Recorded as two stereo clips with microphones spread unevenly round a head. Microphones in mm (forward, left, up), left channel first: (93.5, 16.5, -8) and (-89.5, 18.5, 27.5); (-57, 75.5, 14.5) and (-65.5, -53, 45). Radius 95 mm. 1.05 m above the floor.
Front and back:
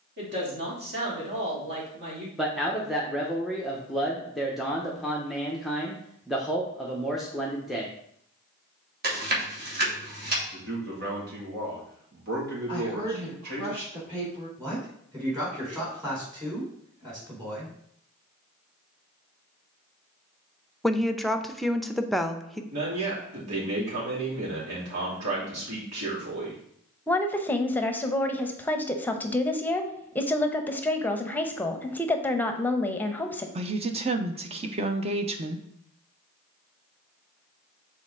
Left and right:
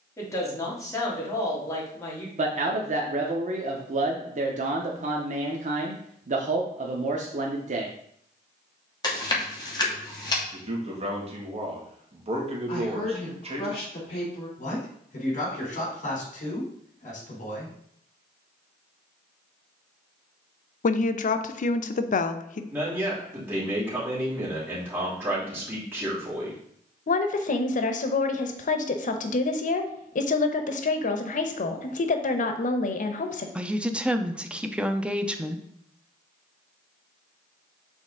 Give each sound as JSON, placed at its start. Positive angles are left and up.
{"t": 0.2, "sound": "a woman speaking", "azimuth_deg": 150, "distance_m": 3.0}
{"t": 2.4, "sound": "a man speaking", "azimuth_deg": -80, "distance_m": 0.8}
{"t": 9.0, "sound": "chewing", "azimuth_deg": 140, "distance_m": 2.5}
{"t": 10.5, "sound": "a man speaking", "azimuth_deg": -140, "distance_m": 2.0}
{"t": 12.7, "sound": "a woman speaking", "azimuth_deg": 130, "distance_m": 3.0}
{"t": 14.6, "sound": "a man speaking", "azimuth_deg": 105, "distance_m": 4.0}
{"t": 20.8, "sound": "a woman speaking", "azimuth_deg": 85, "distance_m": 0.6}
{"t": 22.7, "sound": "a man speaking", "azimuth_deg": -170, "distance_m": 3.0}
{"t": 27.1, "sound": "a woman speaking", "azimuth_deg": 80, "distance_m": 0.8}
{"t": 33.5, "sound": "a woman speaking", "azimuth_deg": 160, "distance_m": 0.6}